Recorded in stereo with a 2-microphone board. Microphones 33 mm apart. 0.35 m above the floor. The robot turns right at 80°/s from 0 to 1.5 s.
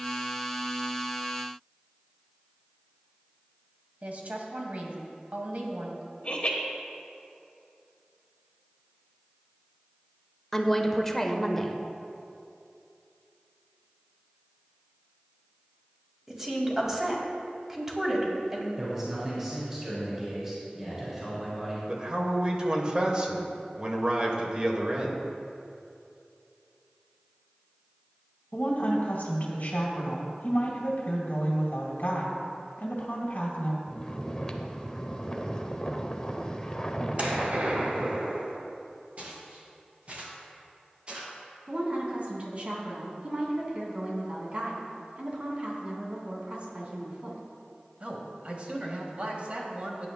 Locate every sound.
4.0 s a woman speaking: 55° right (ahead or behind), 1.7 m
6.2 s laughter: 40° left (ahead or behind), 1.4 m
10.5 s a woman speaking: 10° left (ahead or behind), 0.9 m
16.3 s a woman speaking: 15° right (ahead or behind), 2 m
18.8 s a man speaking: 15° right (ahead or behind), 3 m
21.9 s a man speaking: 35° right (ahead or behind), 1.3 m
28.5 s a woman speaking: 60° left (ahead or behind), 2.0 m
33.9 s snoring: 20° left (ahead or behind), 0.7 m
37.2 s a gunshot: 55° right (ahead or behind), 1.8 m
39.2 s footsteps: 45° right (ahead or behind), 3.5 m; by 41.3 s 35° right (ahead or behind), 4.5 m
41.7 s a woman speaking: 45° right (ahead or behind), 3 m
48.0 s a man speaking: 45° right (ahead or behind), 1.9 m